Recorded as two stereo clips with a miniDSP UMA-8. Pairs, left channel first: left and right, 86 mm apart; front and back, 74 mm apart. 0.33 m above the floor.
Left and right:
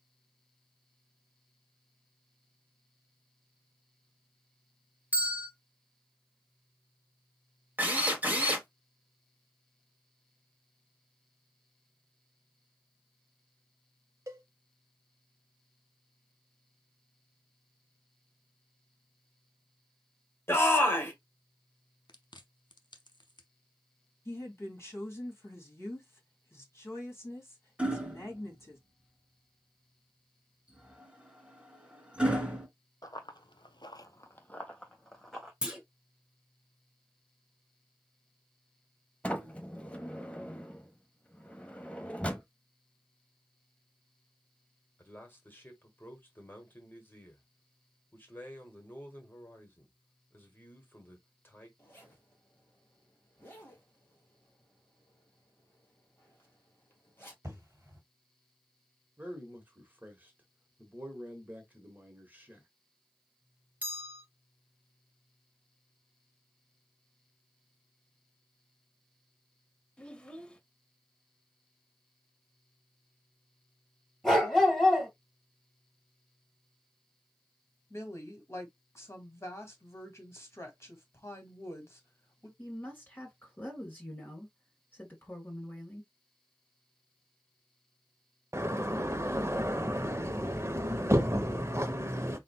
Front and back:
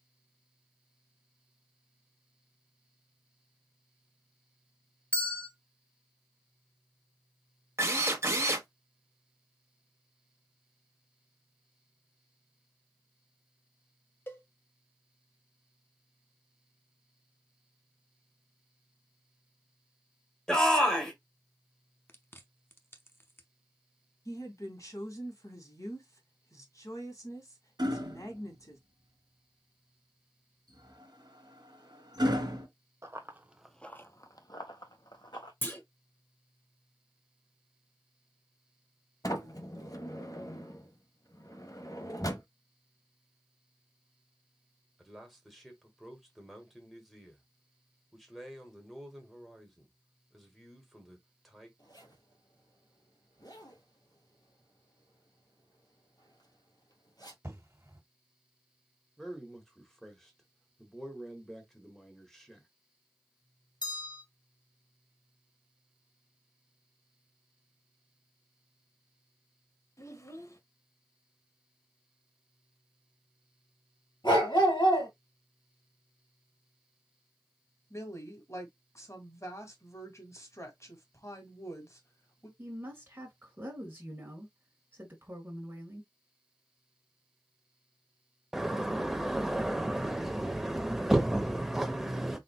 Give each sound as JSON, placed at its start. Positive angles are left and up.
{"t": 5.1, "sound": "a bell", "azimuth_deg": -45, "distance_m": 1.1}
{"t": 7.8, "sound": "a drill", "azimuth_deg": -150, "distance_m": 1.2}
{"t": 14.3, "sound": "a cowbell", "azimuth_deg": -50, "distance_m": 0.9}
{"t": 20.5, "sound": "a shout", "azimuth_deg": 70, "distance_m": 1.4}
{"t": 22.1, "sound": "chewing", "azimuth_deg": 60, "distance_m": 0.7}
{"t": 24.2, "sound": "a woman speaking", "azimuth_deg": 30, "distance_m": 2.0}
{"t": 27.8, "sound": "hammering", "azimuth_deg": -165, "distance_m": 1.3}
{"t": 33.0, "sound": "running footsteps", "azimuth_deg": 135, "distance_m": 0.8}
{"t": 35.6, "sound": "a clunk", "azimuth_deg": -20, "distance_m": 1.4}
{"t": 39.2, "sound": "a sliding door", "azimuth_deg": 15, "distance_m": 0.8}
{"t": 45.0, "sound": "a man speaking", "azimuth_deg": 85, "distance_m": 1.2}
{"t": 51.8, "sound": "a zipper", "azimuth_deg": 25, "distance_m": 1.8}
{"t": 57.4, "sound": "an explosion", "azimuth_deg": -140, "distance_m": 1.9}
{"t": 59.2, "sound": "a man speaking", "azimuth_deg": -70, "distance_m": 1.3}
{"t": 63.8, "sound": "a bell", "azimuth_deg": -15, "distance_m": 1.2}
{"t": 70.0, "sound": "a child speaking", "azimuth_deg": 15, "distance_m": 0.7}
{"t": 74.2, "sound": "a dog barking", "azimuth_deg": 0, "distance_m": 2.5}
{"t": 77.9, "sound": "a woman speaking", "azimuth_deg": 35, "distance_m": 1.6}
{"t": 82.6, "sound": "a woman speaking", "azimuth_deg": 140, "distance_m": 1.6}
{"t": 88.5, "sound": "a door slam", "azimuth_deg": -95, "distance_m": 0.6}